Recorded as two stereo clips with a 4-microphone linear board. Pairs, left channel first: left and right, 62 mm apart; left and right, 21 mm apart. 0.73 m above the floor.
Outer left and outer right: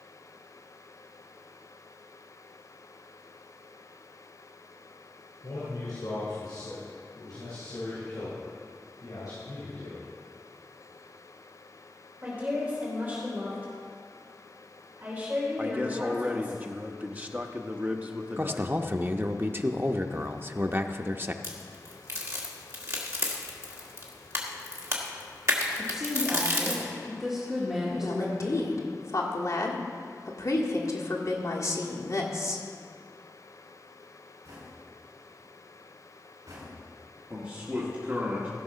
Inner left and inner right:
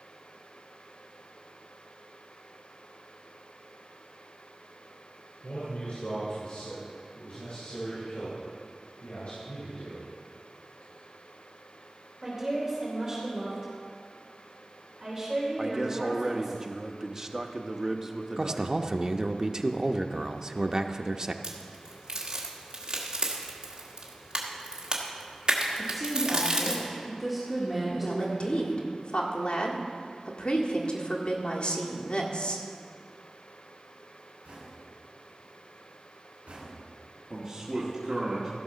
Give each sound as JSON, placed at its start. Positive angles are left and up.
{"t": 5.4, "sound": "a man speaking", "side_deg": 70, "distance_m": 3.0}
{"t": 12.2, "sound": "a woman speaking", "side_deg": -30, "distance_m": 3.0}
{"t": 15.6, "sound": "a man speaking", "side_deg": -25, "distance_m": 0.8}
{"t": 18.4, "sound": "a man speaking", "side_deg": -30, "distance_m": 0.5}
{"t": 21.4, "sound": "a crack", "side_deg": -45, "distance_m": 1.7}
{"t": 25.8, "sound": "a woman speaking", "side_deg": -10, "distance_m": 1.8}
{"t": 28.0, "sound": "a woman speaking", "side_deg": 55, "distance_m": 1.6}
{"t": 34.5, "sound": "knocking", "side_deg": -75, "distance_m": 3.0}
{"t": 37.3, "sound": "a man speaking", "side_deg": -25, "distance_m": 1.6}